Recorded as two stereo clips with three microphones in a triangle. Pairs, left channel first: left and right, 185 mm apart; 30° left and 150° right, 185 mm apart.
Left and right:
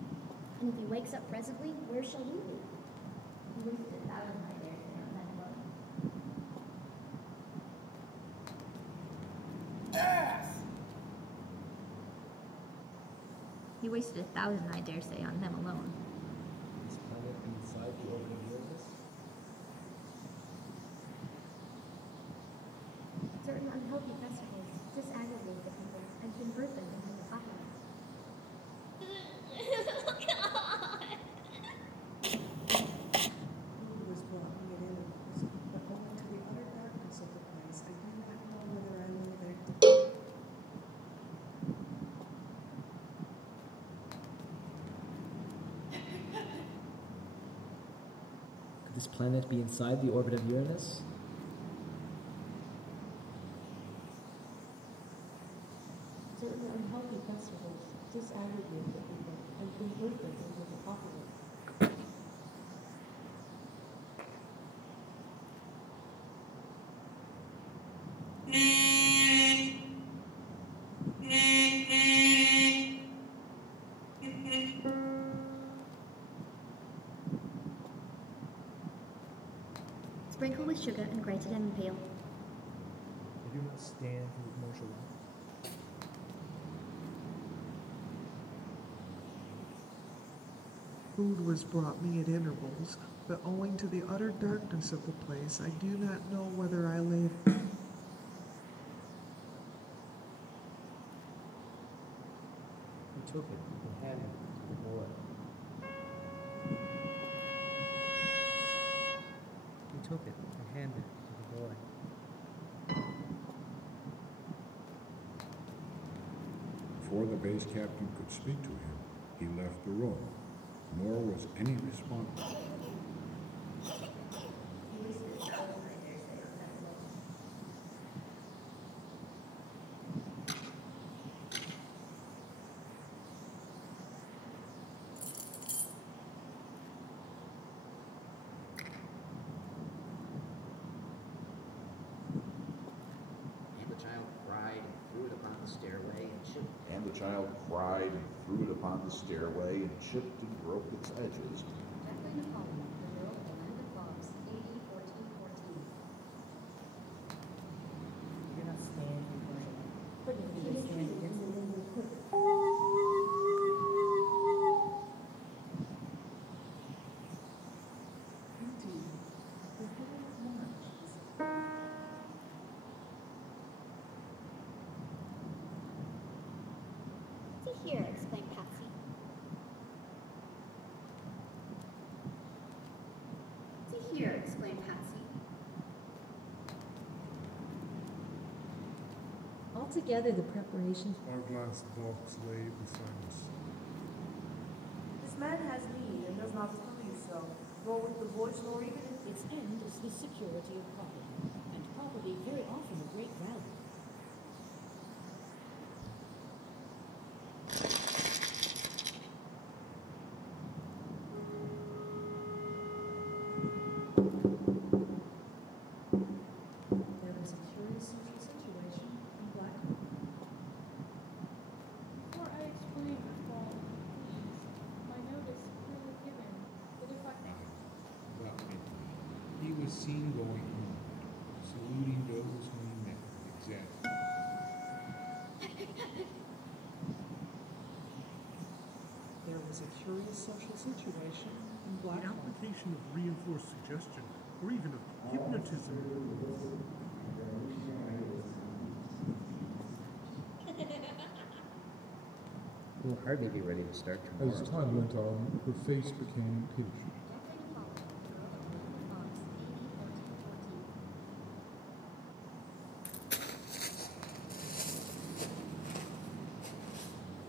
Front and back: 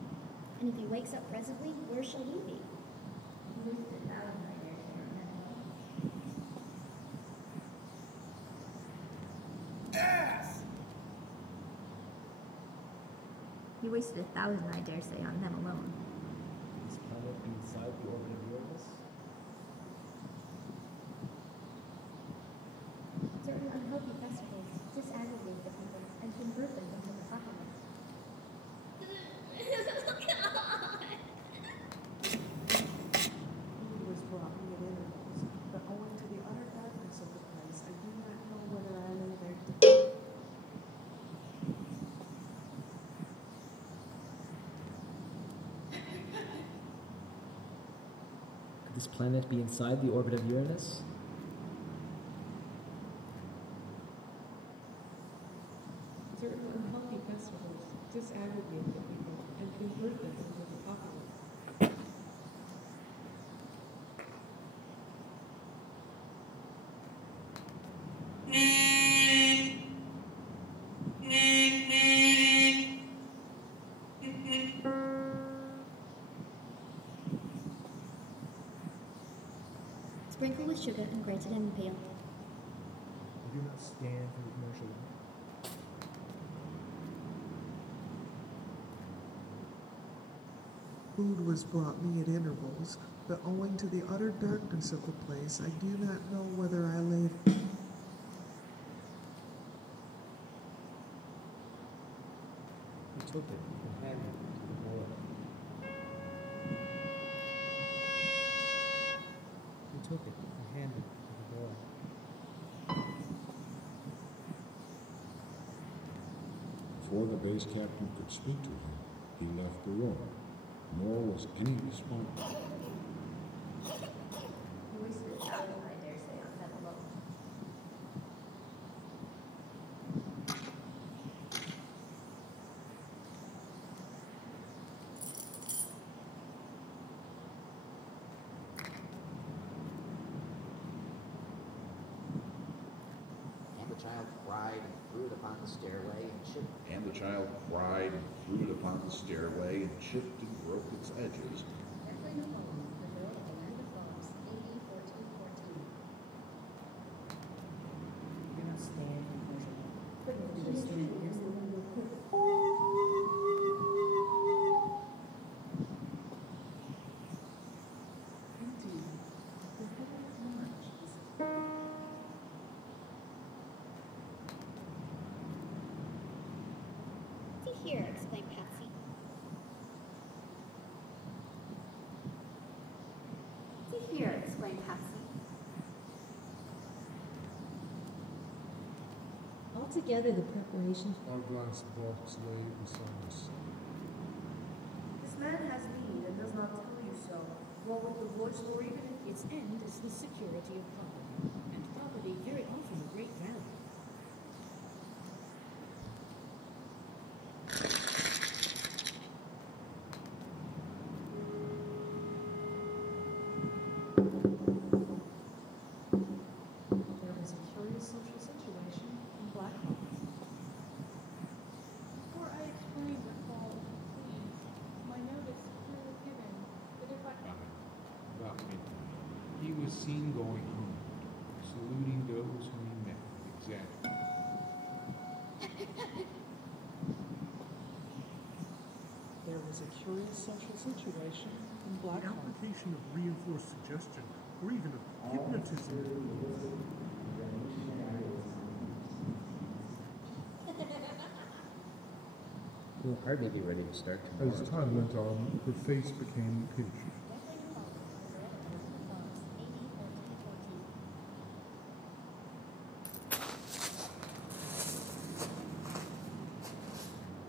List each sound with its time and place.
0.6 s a woman speaking: 150° right, 2 m; by 2.7 s 160° left, 4 m
3.5 s a woman speaking: straight behind, 8 m
9.8 s a shout: 155° right, 3.5 m
13.8 s a woman speaking: 165° left, 1.1 m
16.9 s a man speaking: 110° right, 3 m
23.4 s a woman speaking: 105° right, 4.5 m
29.0 s crying: 175° left, 2.5 m
32.2 s chopping: 150° right, 0.6 m
33.8 s a woman speaking: 125° left, 6 m
39.8 s a cowbell: 30° right, 0.6 m
45.9 s breathing: 140° right, 5.5 m
48.9 s a man speaking: 60° left, 1.5 m
56.4 s a woman speaking: 155° right, 3.5 m
61.7 s a thud: 100° right, 0.9 m
64.2 s a clap: 145° right, 6.5 m
68.5 s a car horn: 150° left, 5 m
74.8 s a piano: 65° right, 1.5 m
80.3 s a woman speaking: 170° right, 1.6 m
83.4 s a man speaking: straight ahead, 1.7 m
85.6 s cutlery clinking: 120° left, 2.5 m
91.2 s a woman speaking: 165° right, 1.2 m
97.5 s a snare drum: 20° left, 1.1 m
103.2 s a man speaking: 130° right, 4 m
105.8 s a trumpet: 15° right, 2 m
109.9 s a man speaking: 10° left, 1.6 m
112.9 s a piano: 125° left, 9.5 m
117.0 s a man speaking: 20° right, 2 m
122.4 s a cough: 50° right, 3.5 m
124.9 s a woman speaking: 120° left, 8 m
130.5 s a camera shutter: 100° left, 4 m
135.2 s keys jangling: 150° left, 1.4 m
138.8 s a finger snap: 105° left, 5.5 m
143.7 s a man speaking: 95° left, 3.5 m
146.8 s a man speaking: 160° right, 3 m
152.0 s a woman speaking: 115° right, 6.5 m
158.5 s a man speaking: 170° left, 5.5 m
160.6 s a woman speaking: 170° right, 4.5 m
162.3 s an alarm: 165° right, 1.2 m
168.6 s a woman speaking: 130° right, 7.5 m
171.4 s a piano: 5° right, 2.5 m
177.6 s a woman speaking: 15° right, 3.5 m
183.9 s a woman speaking: 110° left, 6 m
189.7 s a woman speaking: 20° left, 1.7 m
191.3 s a man speaking: 165° left, 2.5 m
195.2 s a woman speaking: 170° right, 7 m
199.2 s a man speaking: 150° right, 2.5 m
206.0 s crumpling: 140° right, 1.3 m
211.3 s a flute: 115° right, 4.5 m
214.2 s knocking: 60° right, 1.4 m
217.2 s a woman speaking: 125° left, 5.5 m
222.2 s a woman speaking: 150° left, 4.5 m
227.4 s a man speaking: 110° left, 3 m
234.0 s a guitar: 175° left, 1.3 m
235.6 s breathing: 80° right, 3.5 m
239.4 s a woman speaking: 90° right, 3 m
242.1 s a man speaking: 155° left, 1.4 m
245.2 s a man speaking: 130° left, 9 m
250.6 s laughter: 145° left, 3.5 m
253.0 s a man speaking: 25° right, 2.0 m
254.4 s a man speaking: 35° right, 2 m
257.3 s a woman speaking: 95° right, 4.5 m
263.1 s footsteps: 100° left, 0.8 m; by 267.1 s 135° left, 5.5 m